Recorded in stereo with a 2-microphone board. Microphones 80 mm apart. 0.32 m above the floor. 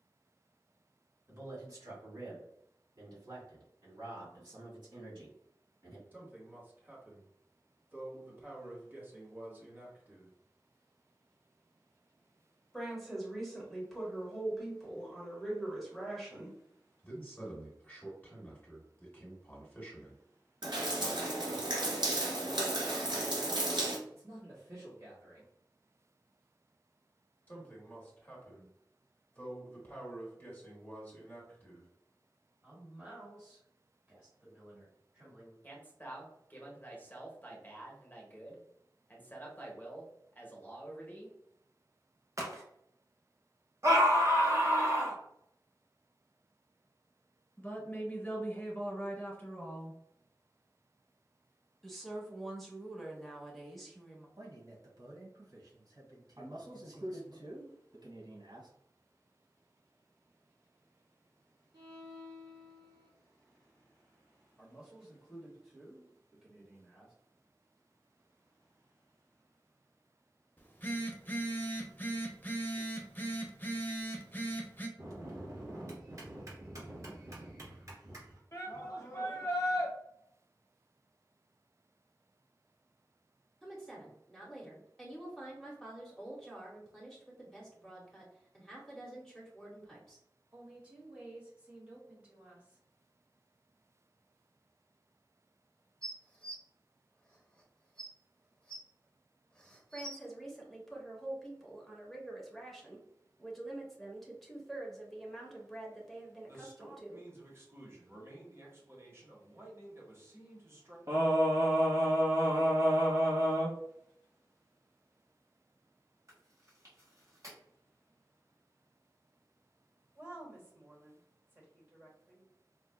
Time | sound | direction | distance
1.3 | a man speaking | 40° right (ahead or behind) | 1.9 m
6.1 | a man speaking | 25° right (ahead or behind) | 1.4 m
12.7 | a woman speaking | centre (ahead or behind) | 1.3 m
17.0 | a man speaking | 20° left (ahead or behind) | 1.5 m
20.6 | dripping | 70° right (ahead or behind) | 1.3 m
24.1 | a man speaking | 45° right (ahead or behind) | 1.4 m
27.5 | a man speaking | 20° left (ahead or behind) | 1.5 m
32.6 | a man speaking | 25° right (ahead or behind) | 2.0 m
35.6 | a man speaking | 20° left (ahead or behind) | 0.9 m
42.4 | a crack | 40° right (ahead or behind) | 1.0 m
43.8 | a scream | 40° right (ahead or behind) | 1.4 m
47.6 | a woman speaking | 15° left (ahead or behind) | 1.5 m
51.8 | a woman speaking | centre (ahead or behind) | 0.9 m
54.4 | a man speaking | 55° right (ahead or behind) | 1.5 m
56.4 | a man speaking | 65° right (ahead or behind) | 1.9 m
61.7 | a violin | 85° right | 0.9 m
64.6 | a man speaking | 5° right (ahead or behind) | 1.3 m
70.6 | a phone buzzing | 25° left (ahead or behind) | 0.6 m
75.0 | a bell | 45° right (ahead or behind) | 1.4 m
78.5 | a shout | 35° left (ahead or behind) | 1.0 m
83.6 | a woman speaking | 5° left (ahead or behind) | 1.0 m
90.5 | a woman speaking | 15° right (ahead or behind) | 1.4 m
96.0 | dishes clattering | 10° left (ahead or behind) | 0.8 m
99.9 | a woman speaking | centre (ahead or behind) | 0.8 m
106.5 | a man speaking | 35° right (ahead or behind) | 1.1 m
111.1 | singing | 45° right (ahead or behind) | 1.2 m
116.3 | chewing | 45° right (ahead or behind) | 1.9 m
120.2 | a woman speaking | 25° right (ahead or behind) | 1.3 m